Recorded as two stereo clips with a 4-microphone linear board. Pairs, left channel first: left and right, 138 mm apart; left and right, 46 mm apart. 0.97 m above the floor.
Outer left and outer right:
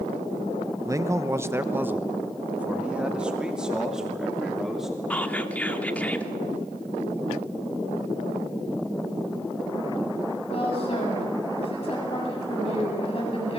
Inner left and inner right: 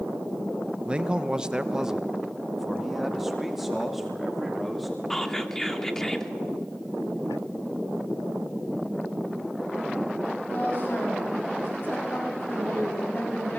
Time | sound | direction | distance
0.8 | a man speaking | 25° right (ahead or behind) | 0.9 m
5.1 | whispering | 10° left (ahead or behind) | 1.7 m
10.5 | a woman speaking | 45° left (ahead or behind) | 7.5 m